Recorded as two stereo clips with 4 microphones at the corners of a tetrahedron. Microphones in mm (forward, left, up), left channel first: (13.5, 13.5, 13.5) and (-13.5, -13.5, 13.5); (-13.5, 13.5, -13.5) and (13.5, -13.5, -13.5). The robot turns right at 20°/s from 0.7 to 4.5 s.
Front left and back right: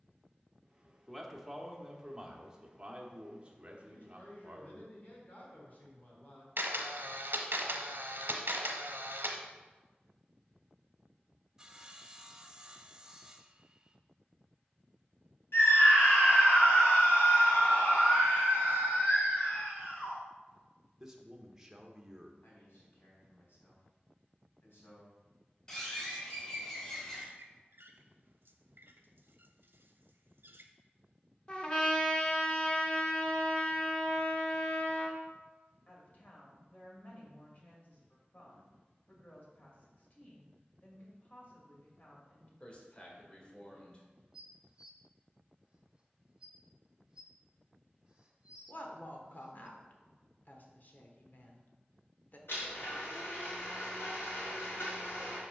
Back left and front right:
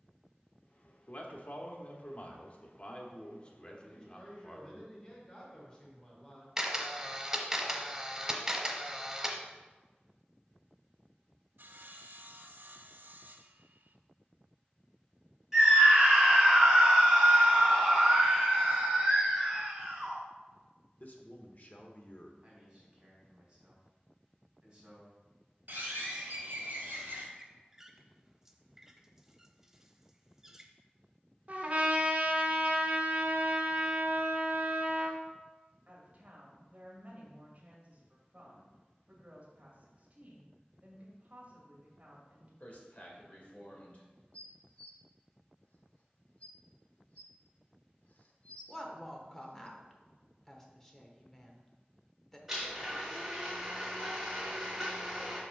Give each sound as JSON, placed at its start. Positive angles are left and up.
{"t": 1.1, "sound": "a man speaking", "azimuth_deg": 130, "distance_m": 1.1}
{"t": 3.9, "sound": "a man speaking", "azimuth_deg": 65, "distance_m": 2.0}
{"t": 6.6, "sound": "a camera shutter", "azimuth_deg": -120, "distance_m": 0.9}
{"t": 11.6, "sound": "sawing", "azimuth_deg": -65, "distance_m": 0.6}
{"t": 15.5, "sound": "a scream", "azimuth_deg": 40, "distance_m": 3.5}
{"t": 21.0, "sound": "a man speaking", "azimuth_deg": 150, "distance_m": 1.0}
{"t": 22.4, "sound": "a man speaking", "azimuth_deg": 20, "distance_m": 3.0}
{"t": 25.7, "sound": "a bird", "azimuth_deg": -25, "distance_m": 2.5}
{"t": 27.4, "sound": "a squeak", "azimuth_deg": -120, "distance_m": 0.7}
{"t": 31.5, "sound": "a trumpet", "azimuth_deg": -10, "distance_m": 0.9}
{"t": 35.9, "sound": "a woman speaking", "azimuth_deg": 5, "distance_m": 2.0}
{"t": 42.6, "sound": "a man speaking", "azimuth_deg": 100, "distance_m": 1.8}
{"t": 44.3, "sound": "dishes clattering", "azimuth_deg": 160, "distance_m": 0.8}
{"t": 48.7, "sound": "a woman speaking", "azimuth_deg": 60, "distance_m": 1.2}
{"t": 52.5, "sound": "a blender", "azimuth_deg": 40, "distance_m": 3.5}